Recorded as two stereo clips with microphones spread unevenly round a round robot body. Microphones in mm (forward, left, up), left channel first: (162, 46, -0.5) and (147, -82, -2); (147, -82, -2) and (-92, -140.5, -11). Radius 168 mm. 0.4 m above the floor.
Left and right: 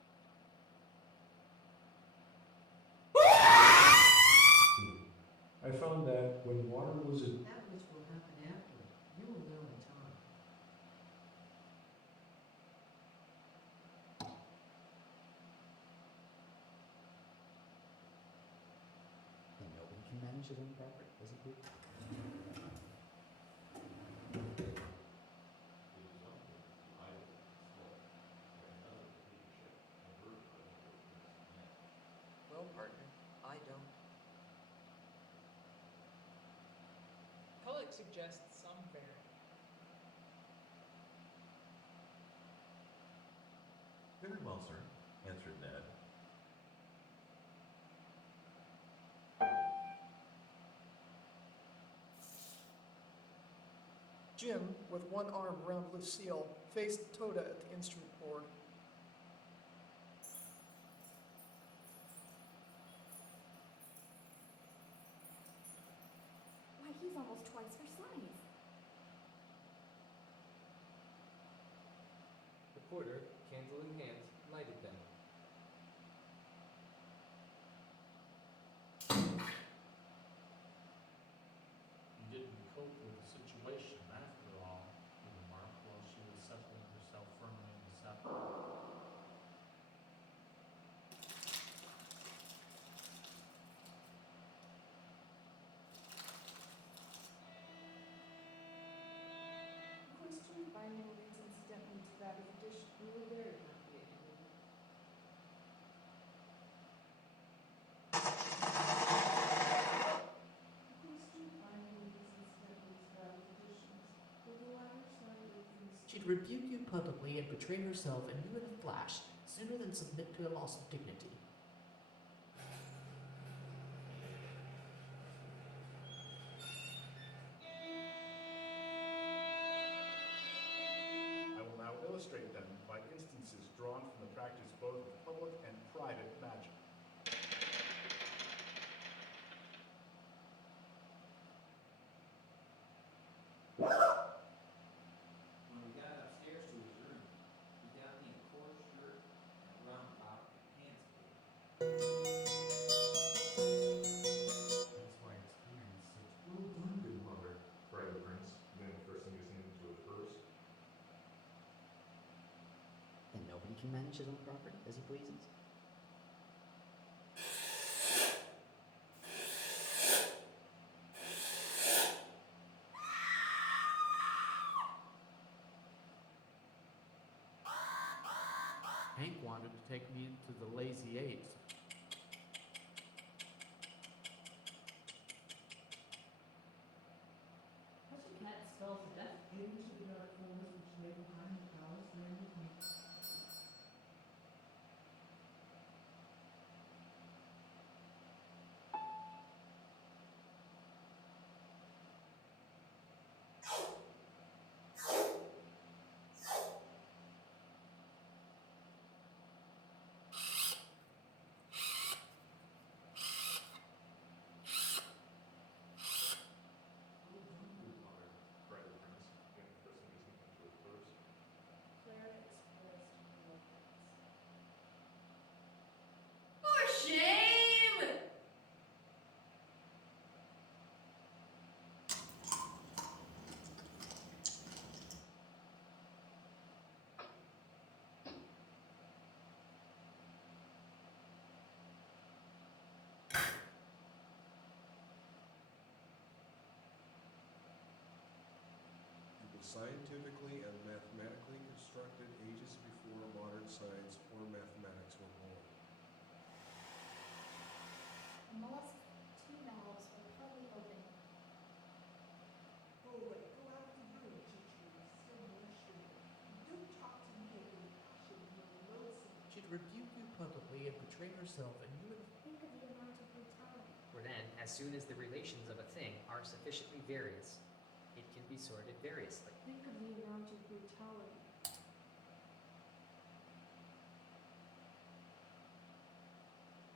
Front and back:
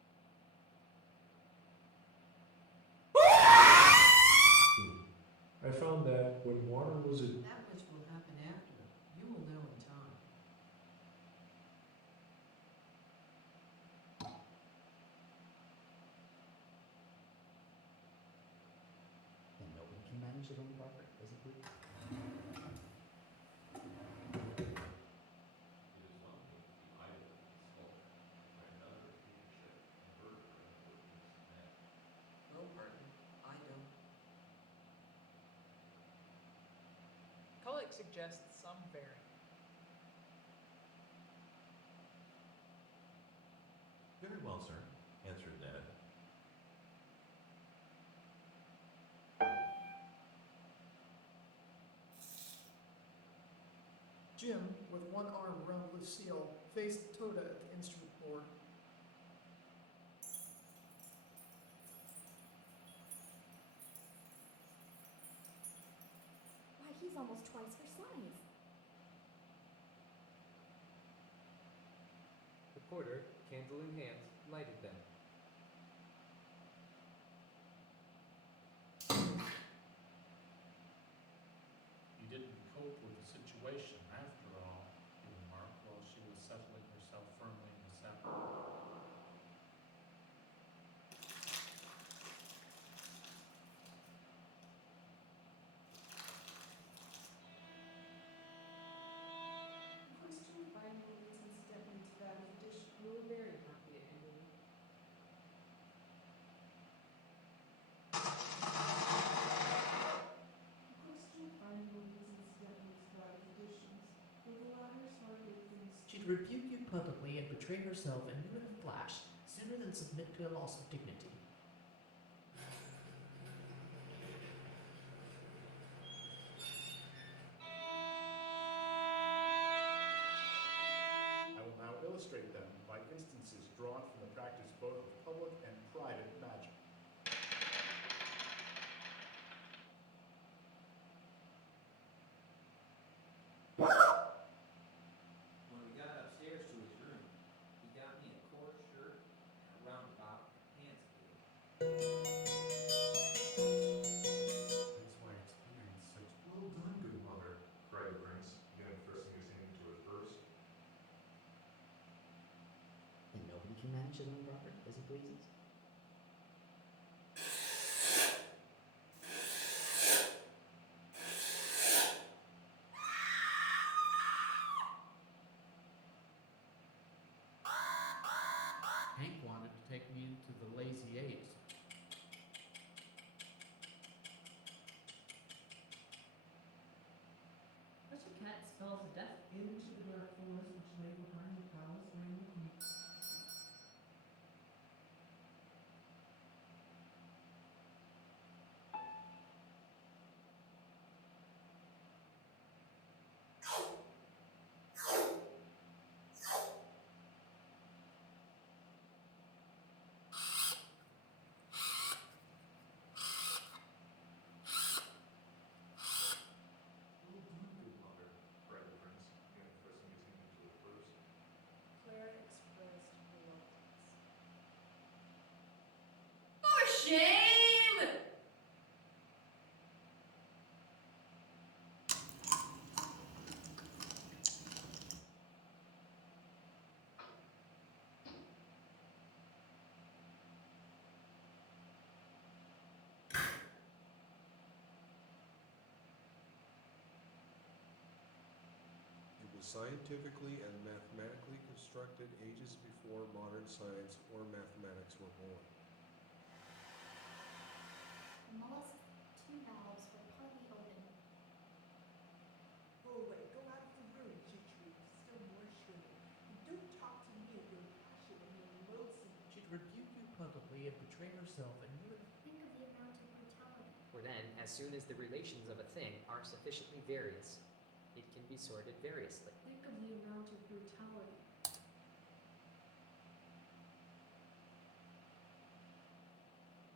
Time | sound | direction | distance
3.1 | a scream | 125° left | 0.9 m
4.8 | a man speaking | 170° right | 1.1 m
7.4 | a woman speaking | 175° right | 2.5 m
14.2 | tapping | 25° left | 2 m
19.6 | a man speaking | 105° left | 1.0 m
21.6 | a drawer | 80° right | 2 m
25.9 | a man speaking | 175° right | 3.5 m
32.5 | a woman speaking | 5° left | 1.6 m
37.6 | a woman speaking | 70° right | 1.2 m
44.2 | a man speaking | 145° left | 1.2 m
49.4 | a piano | 130° right | 1.2 m
52.1 | a dropped coin | 150° left | 1.2 m
54.4 | a woman speaking | straight ahead | 1.3 m
60.2 | keys jangling | 175° left | 3.5 m
66.8 | a woman speaking | 145° left | 0.8 m
72.8 | a man speaking | 70° right | 1.0 m
79.0 | a splash | 150° left | 1.4 m
82.2 | a man speaking | 130° right | 2.5 m
88.2 | an explosion | 120° right | 5.5 m
91.1 | crumpling | 50° right | 3 m
97.4 | a violin | 170° right | 3 m
100.1 | a woman speaking | 30° right | 2 m
103.0 | a woman speaking | 115° right | 2.5 m
108.1 | sawing | 10° left | 1.0 m
110.9 | a woman speaking | 150° right | 3 m
116.1 | a woman speaking | 65° left | 1.3 m
122.5 | a squeak | 130° right | 2.5 m
127.6 | a violin | 155° right | 1.6 m
131.6 | a man speaking | 165° left | 1.5 m
137.3 | a rattle | 70° right | 1.9 m
143.8 | a zipper | 135° right | 0.8 m
145.7 | a man speaking | 120° right | 5 m
151.8 | a guitar | 40° right | 1.0 m
154.9 | a man speaking | 175° right | 2.5 m
156.4 | a man speaking | 170° right | 4 m
163.3 | a man speaking | 10° right | 0.8 m
167.4 | writing | 120° right | 4 m
172.9 | a scream | 140° right | 3 m
177.7 | an alarm | 125° right | 1.2 m
179.2 | a man speaking | 20° left | 1.1 m
181.7 | ticking | 10° right | 1.8 m
188.1 | a woman speaking | 120° right | 2 m
189.5 | a woman speaking | 105° right | 5.5 m
192.8 | a doorbell | 135° right | 4.5 m
198.9 | a piano | 20° left | 1.1 m
203.6 | tape being pulled | 135° right | 3 m
210.3 | a camera shutter | 60° right | 0.9 m
217.2 | a man speaking | 135° right | 3.5 m
222.0 | a woman speaking | 130° right | 2.5 m
226.6 | a shout | 175° right | 1.6 m
232.1 | chewing | 110° right | 1.0 m
237.2 | tapping | 15° left | 1.3 m
243.3 | a hiss | 5° right | 2 m
249.4 | a man speaking | 115° right | 1.2 m
256.4 | a hair dryer | 115° left | 1.3 m
258.5 | a woman speaking | 160° right | 4 m
263.0 | a woman speaking | 145° right | 1.6 m
269.5 | a woman speaking | 70° left | 1.1 m
272.4 | a woman speaking | 155° left | 1.8 m
274.1 | a man speaking | 170° left | 0.8 m
279.6 | a woman speaking | 130° right | 4 m
281.6 | typing on a keyboard | 90° right | 0.7 m